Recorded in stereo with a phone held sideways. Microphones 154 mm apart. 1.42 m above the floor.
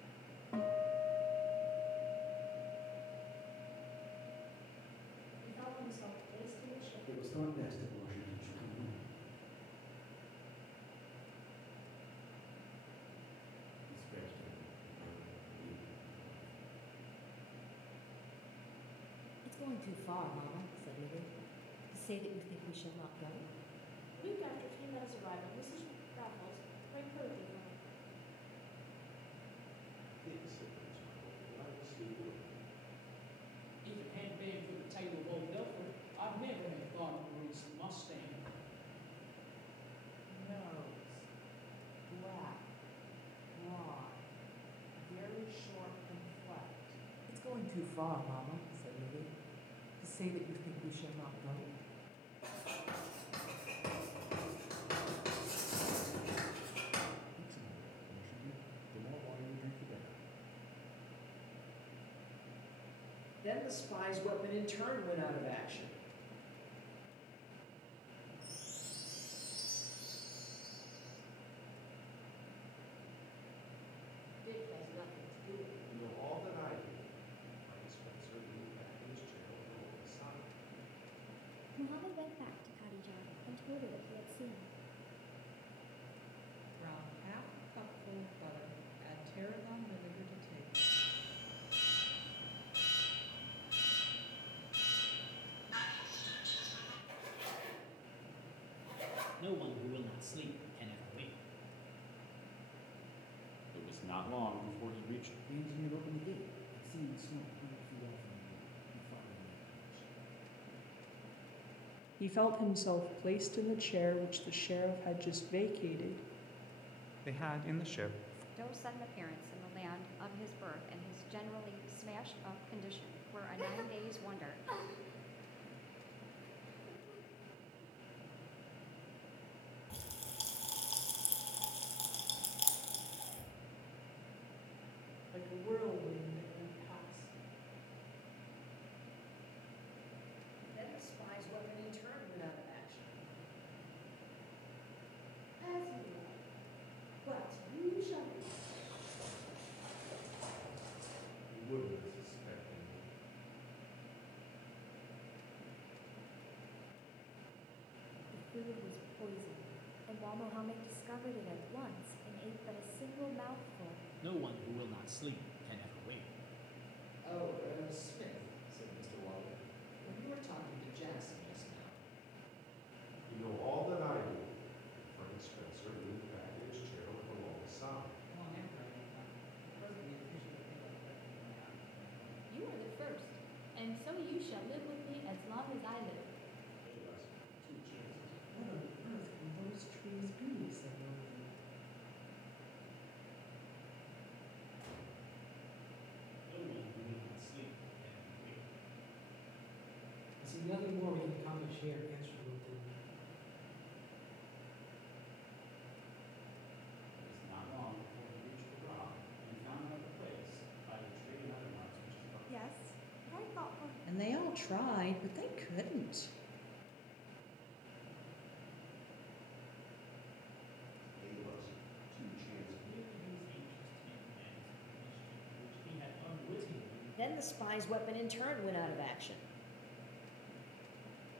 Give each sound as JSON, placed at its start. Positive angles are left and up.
{"t": 0.5, "sound": "a guitar", "side_deg": 15, "distance_m": 1.1}
{"t": 5.4, "sound": "a woman speaking", "side_deg": 75, "distance_m": 4.0}
{"t": 7.1, "sound": "a man speaking", "side_deg": 70, "distance_m": 1.6}
{"t": 13.9, "sound": "a man speaking", "side_deg": -65, "distance_m": 2.5}
{"t": 19.4, "sound": "a woman speaking", "side_deg": 45, "distance_m": 1.0}
{"t": 24.2, "sound": "a woman speaking", "side_deg": 35, "distance_m": 1.3}
{"t": 30.1, "sound": "a man speaking", "side_deg": -25, "distance_m": 1.4}
{"t": 33.8, "sound": "a woman speaking", "side_deg": -70, "distance_m": 2.5}
{"t": 38.5, "sound": "a drawer", "side_deg": -10, "distance_m": 1.4}
{"t": 40.3, "sound": "a woman speaking", "side_deg": 30, "distance_m": 0.8}
{"t": 47.3, "sound": "a woman speaking", "side_deg": -15, "distance_m": 1.1}
{"t": 52.4, "sound": "writing", "side_deg": 75, "distance_m": 4.0}
{"t": 57.4, "sound": "a man speaking", "side_deg": -55, "distance_m": 0.8}
{"t": 63.4, "sound": "a woman speaking", "side_deg": 50, "distance_m": 1.4}
{"t": 68.4, "sound": "a chime", "side_deg": 70, "distance_m": 1.6}
{"t": 74.4, "sound": "a woman speaking", "side_deg": -15, "distance_m": 1.5}
{"t": 75.9, "sound": "a man speaking", "side_deg": 70, "distance_m": 1.6}
{"t": 81.8, "sound": "a woman speaking", "side_deg": -55, "distance_m": 0.5}
{"t": 86.8, "sound": "a woman speaking", "side_deg": -70, "distance_m": 0.9}
{"t": 90.7, "sound": "an alarm", "side_deg": 20, "distance_m": 1.0}
{"t": 97.1, "sound": "a zipper", "side_deg": -40, "distance_m": 1.8}
{"t": 99.4, "sound": "a man speaking", "side_deg": -55, "distance_m": 1.1}
{"t": 103.7, "sound": "a man speaking", "side_deg": 40, "distance_m": 0.8}
{"t": 105.5, "sound": "a man speaking", "side_deg": 65, "distance_m": 0.6}
{"t": 112.2, "sound": "a woman speaking", "side_deg": 70, "distance_m": 0.5}
{"t": 117.2, "sound": "a man speaking", "side_deg": 5, "distance_m": 0.5}
{"t": 118.6, "sound": "a woman speaking", "side_deg": -5, "distance_m": 0.6}
{"t": 123.6, "sound": "a gasp", "side_deg": -10, "distance_m": 0.8}
{"t": 129.9, "sound": "a pop", "side_deg": 40, "distance_m": 0.8}
{"t": 135.3, "sound": "a woman speaking", "side_deg": 10, "distance_m": 1.9}
{"t": 140.7, "sound": "a woman speaking", "side_deg": 75, "distance_m": 1.3}
{"t": 145.6, "sound": "a woman speaking", "side_deg": -75, "distance_m": 2.5}
{"t": 148.4, "sound": "footsteps", "side_deg": -30, "distance_m": 1.9}
{"t": 151.5, "sound": "a man speaking", "side_deg": 75, "distance_m": 3.0}
{"t": 158.3, "sound": "a woman speaking", "side_deg": -10, "distance_m": 0.9}
{"t": 164.2, "sound": "a man speaking", "side_deg": -30, "distance_m": 0.6}
{"t": 167.2, "sound": "a man speaking", "side_deg": 55, "distance_m": 4.0}
{"t": 173.3, "sound": "a man speaking", "side_deg": 75, "distance_m": 4.0}
{"t": 178.3, "sound": "a man speaking", "side_deg": 60, "distance_m": 2.5}
{"t": 182.5, "sound": "a woman speaking", "side_deg": -35, "distance_m": 1.1}
{"t": 186.7, "sound": "a man speaking", "side_deg": -65, "distance_m": 2.5}
{"t": 188.5, "sound": "a woman speaking", "side_deg": -75, "distance_m": 1.9}
{"t": 194.8, "sound": "a gunshot", "side_deg": -65, "distance_m": 2.0}
{"t": 196.5, "sound": "a man speaking", "side_deg": -60, "distance_m": 3.0}
{"t": 200.4, "sound": "a man speaking", "side_deg": -70, "distance_m": 3.5}
{"t": 207.2, "sound": "a man speaking", "side_deg": -70, "distance_m": 3.0}
{"t": 212.5, "sound": "a woman speaking", "side_deg": 15, "distance_m": 0.9}
{"t": 214.1, "sound": "a woman speaking", "side_deg": 70, "distance_m": 0.6}
{"t": 221.0, "sound": "a man speaking", "side_deg": -50, "distance_m": 1.7}
{"t": 222.8, "sound": "a man speaking", "side_deg": 60, "distance_m": 2.5}
{"t": 227.2, "sound": "a woman speaking", "side_deg": 45, "distance_m": 0.6}